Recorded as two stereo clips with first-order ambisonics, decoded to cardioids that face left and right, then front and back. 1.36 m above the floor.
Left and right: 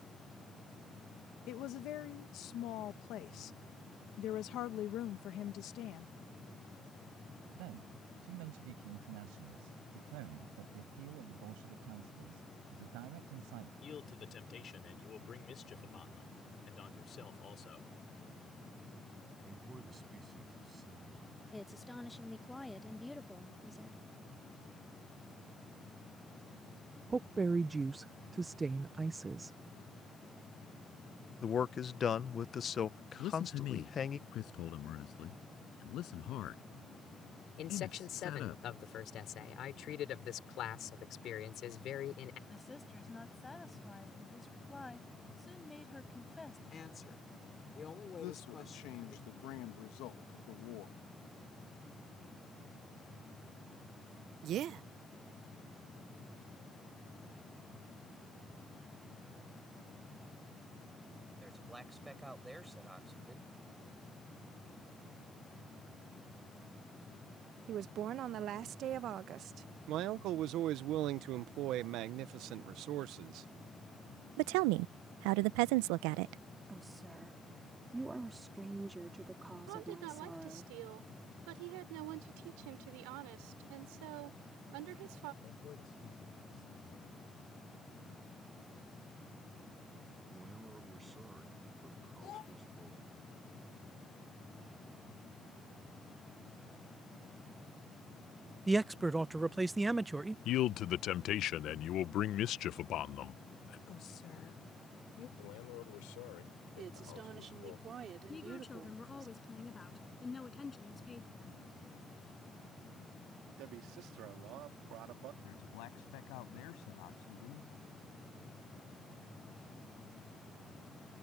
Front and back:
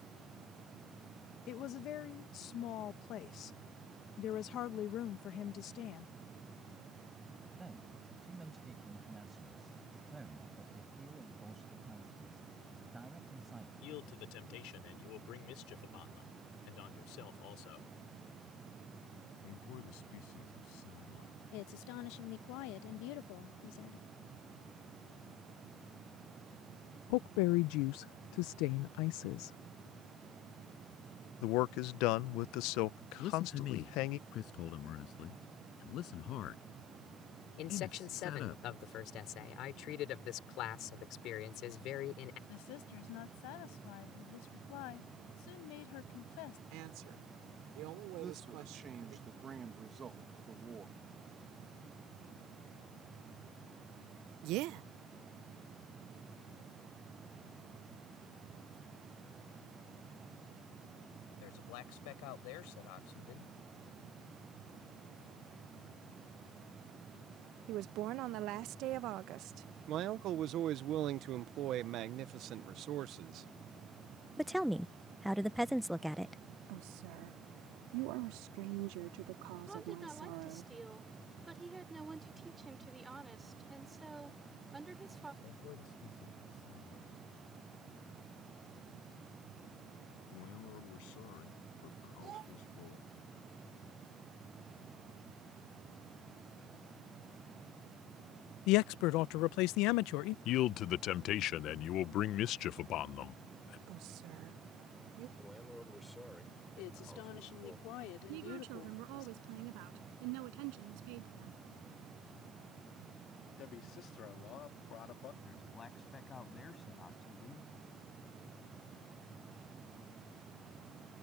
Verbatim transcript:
It was a very small place. There was hardly room for him to stand. Then, human speaking nationalists claim that they feel in Bolshevik messages as a direct incitement. Yield to the temptation and you will bring mischief upon them, and on yourself also. We were the species of sin. It's astonishingly quiet and beautiful, he said. Pokeberry juice to stain ices. The work is done with the silk constantly hanging. Chris told him earnestly, and listen hard. In he section seven of the first essay, I treated of this class of experiences very in. The sisters, not satisfied with his reply, soon made her confess. Answer. The only way this would change the grand result of the war. Yeah. Black speck out there, said Oxenden. He was born on the last day of August. My uncle was always willing to employ magnificent resources. But tell me, how do the peasants look at it? Oh, sir, you are a stranger to the cause Ron of my sorrow. Ron did not like to steal, but he had no one to teach him to be honest, and so, under his father... The expert ought to replace the amateur. Yield to the temptation, and you will bring mischief upon them. Oh, sir. You... The landlord was sorry. It's astonishingly quiet and beautiful. Negro children were always playing about, and no attention was paid to them. Debbie's sister-in-law, Prada Buck. There's a black speck out there, said Oxenden.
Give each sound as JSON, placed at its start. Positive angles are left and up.
{"t": 1.5, "sound": "a woman speaking", "azimuth_deg": 50}
{"t": 7.5, "sound": "a man speaking", "azimuth_deg": -100}
{"t": 13.8, "sound": "a man speaking", "azimuth_deg": 30}
{"t": 19.4, "sound": "a man speaking", "azimuth_deg": -10}
{"t": 21.5, "sound": "a woman speaking", "azimuth_deg": 10}
{"t": 27.1, "sound": "a woman speaking", "azimuth_deg": -10}
{"t": 31.4, "sound": "a man speaking", "azimuth_deg": 25}
{"t": 33.2, "sound": "a man speaking", "azimuth_deg": 45}
{"t": 37.6, "sound": "a man speaking", "azimuth_deg": 40}
{"t": 42.5, "sound": "a woman speaking", "azimuth_deg": 15}
{"t": 46.7, "sound": "a woman speaking", "azimuth_deg": 155}
{"t": 48.2, "sound": "a man speaking", "azimuth_deg": 115}
{"t": 54.4, "sound": "a man speaking", "azimuth_deg": -145}
{"t": 61.4, "sound": "a man speaking", "azimuth_deg": -5}
{"t": 67.7, "sound": "a woman speaking", "azimuth_deg": -145}
{"t": 69.9, "sound": "a man speaking", "azimuth_deg": -135}
{"t": 74.4, "sound": "a woman speaking", "azimuth_deg": -90}
{"t": 76.7, "sound": "a woman speaking", "azimuth_deg": -175}
{"t": 79.7, "sound": "a woman speaking", "azimuth_deg": -100}
{"t": 85.4, "sound": "a man speaking", "azimuth_deg": 40}
{"t": 90.3, "sound": "a man speaking", "azimuth_deg": -5}
{"t": 92.2, "sound": "a child speaking", "azimuth_deg": 135}
{"t": 98.7, "sound": "a man speaking", "azimuth_deg": -5}
{"t": 100.5, "sound": "a man speaking", "azimuth_deg": 45}
{"t": 103.9, "sound": "a woman speaking", "azimuth_deg": 140}
{"t": 105.4, "sound": "a man speaking", "azimuth_deg": 85}
{"t": 106.8, "sound": "a woman speaking", "azimuth_deg": -25}
{"t": 108.3, "sound": "a woman speaking", "azimuth_deg": 165}
{"t": 113.6, "sound": "a man speaking", "azimuth_deg": -50}
{"t": 115.4, "sound": "a man speaking", "azimuth_deg": 70}